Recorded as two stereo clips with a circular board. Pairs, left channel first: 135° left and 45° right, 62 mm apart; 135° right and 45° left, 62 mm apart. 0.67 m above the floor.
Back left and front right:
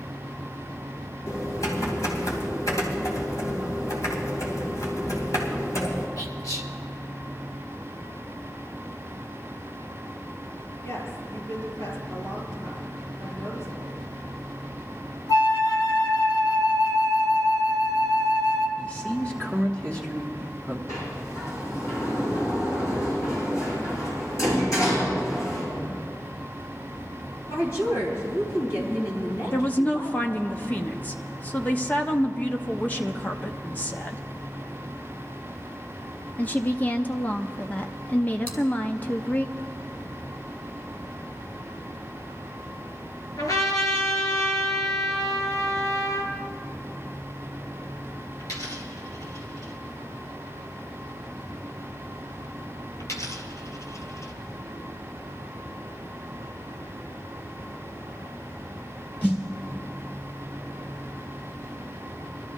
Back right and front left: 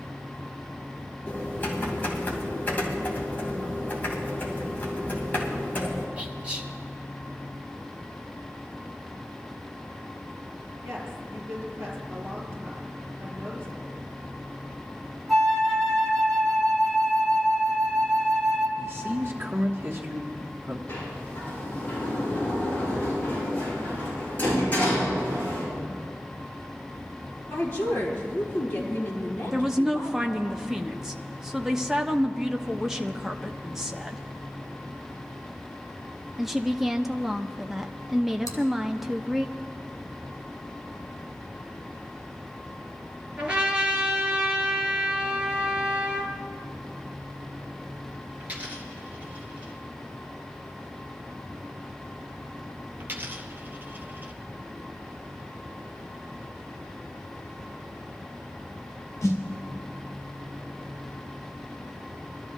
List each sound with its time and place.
1.3 s typing on a keyboard: 165° left, 3 m
6.2 s whispering: 115° left, 2.5 m
10.8 s a woman speaking: 95° left, 5.5 m
15.3 s a flute: 145° left, 2.0 m
18.8 s a man speaking: 75° left, 1.7 m
20.9 s a sliding door: 165° left, 6 m
27.5 s a woman speaking: 165° left, 4 m
29.5 s a woman speaking: 115° left, 0.8 m
36.4 s a woman speaking: 125° left, 0.5 m
38.5 s chewing: 155° right, 2.5 m
43.4 s a trumpet: 115° left, 3 m
48.4 s a dropped coin: 110° left, 4 m
53.0 s a dropped coin: 100° left, 1.7 m
59.2 s a snare drum: 160° right, 2 m